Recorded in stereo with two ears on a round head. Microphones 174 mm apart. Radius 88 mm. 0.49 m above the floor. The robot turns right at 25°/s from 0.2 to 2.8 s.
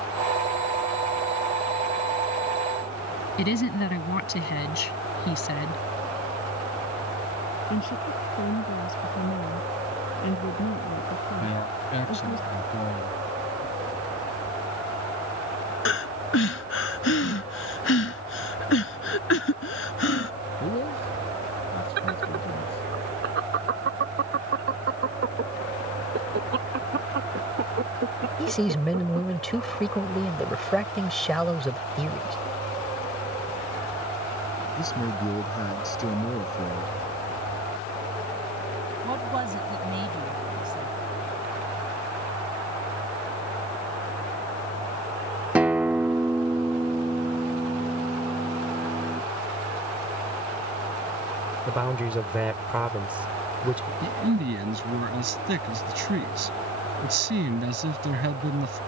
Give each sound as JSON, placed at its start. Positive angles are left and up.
{"t": 3.4, "sound": "a woman speaking", "side_deg": 60}
{"t": 7.7, "sound": "a woman speaking", "side_deg": 85}
{"t": 11.4, "sound": "a man speaking", "side_deg": 35}
{"t": 15.8, "sound": "breathing", "side_deg": 65}
{"t": 20.6, "sound": "a man speaking", "side_deg": 55}
{"t": 22.0, "sound": "laughter", "side_deg": -60}
{"t": 28.4, "sound": "a man speaking", "side_deg": 0}
{"t": 34.8, "sound": "a man speaking", "side_deg": 20}
{"t": 39.0, "sound": "a woman speaking", "side_deg": -25}
{"t": 45.5, "sound": "a guitar", "side_deg": -5}
{"t": 51.7, "sound": "a man speaking", "side_deg": -5}
{"t": 54.0, "sound": "a man speaking", "side_deg": -55}